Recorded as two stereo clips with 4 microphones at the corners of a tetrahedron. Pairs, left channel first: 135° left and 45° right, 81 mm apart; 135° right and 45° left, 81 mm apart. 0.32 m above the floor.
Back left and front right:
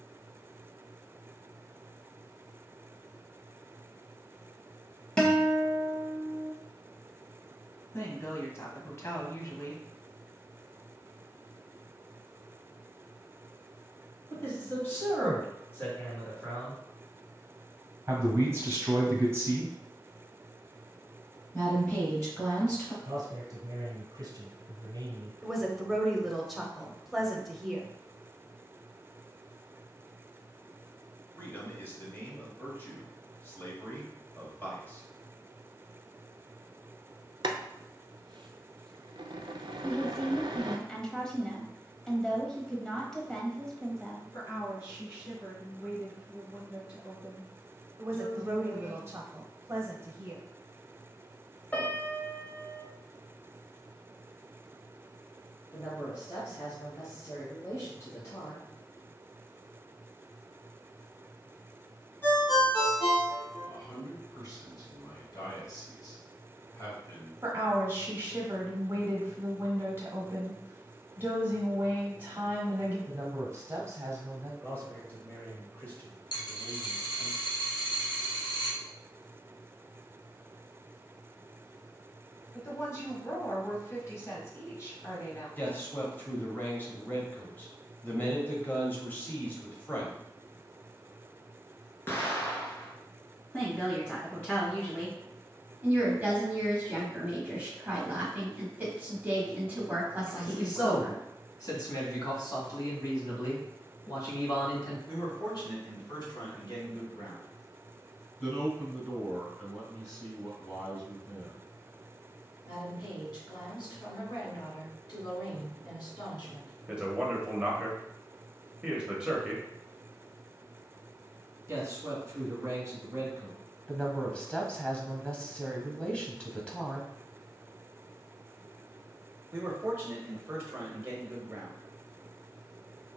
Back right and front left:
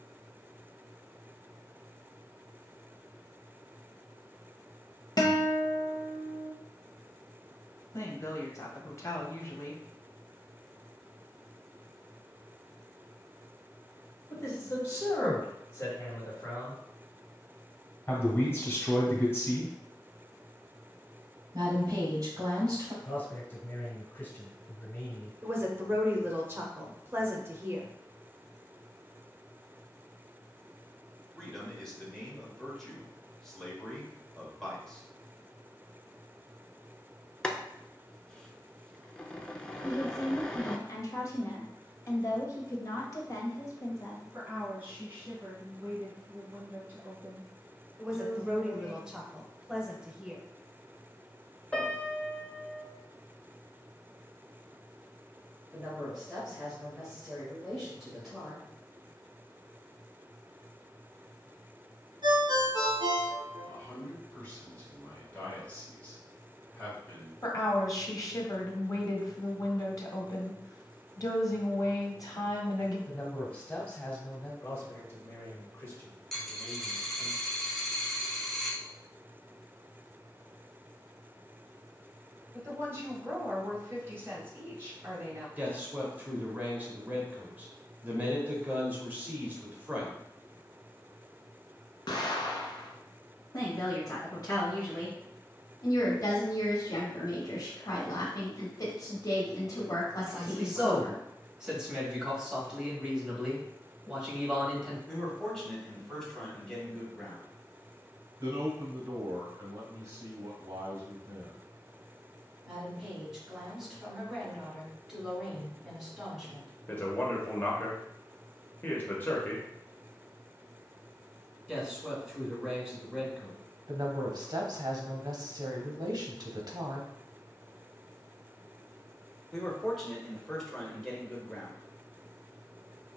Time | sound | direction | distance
5.2 | a guitar | 150° right | 1.0 m
7.9 | a woman speaking | straight behind | 1.4 m
14.3 | a man speaking | 175° right | 2 m
18.1 | a man speaking | 85° right | 1.8 m
21.5 | a woman speaking | 80° left | 2.5 m
23.0 | a man speaking | 70° right | 1.6 m
25.4 | a woman speaking | 45° left | 1.0 m
31.4 | a man speaking | 145° left | 1.4 m
37.4 | boiling | 55° right | 0.6 m
39.8 | a woman speaking | 145° right | 1.1 m
44.3 | a woman speaking | 110° left | 2.5 m
48.0 | a woman speaking | 30° right | 1.0 m
51.7 | a piano | 170° left | 1.4 m
55.7 | a woman speaking | 125° left | 1.7 m
62.2 | a ringtone | 80° left | 2.5 m
63.6 | a man speaking | 155° left | 2.5 m
67.4 | a woman speaking | 105° right | 1.5 m
73.1 | a woman speaking | 80° right | 1.8 m
74.6 | a man speaking | 175° right | 1.3 m
76.3 | a dropped coin | 135° left | 1.2 m
82.5 | a woman speaking | 95° left | 1.9 m
85.6 | a man speaking | 95° left | 1.2 m
92.1 | an explosion | 165° right | 1.3 m
93.5 | a woman speaking | 165° right | 1.6 m
95.8 | a woman speaking | 110° right | 1.3 m
100.2 | a man speaking | 125° left | 2 m
105.1 | a man speaking | 140° left | 2.5 m
108.4 | a man speaking | 80° left | 2.5 m
112.7 | a woman speaking | 125° left | 2.5 m
116.9 | a man speaking | 105° right | 0.9 m
121.7 | a man speaking | 40° right | 1.6 m
123.9 | a woman speaking | 60° left | 1.4 m
129.5 | a man speaking | 60° right | 1.1 m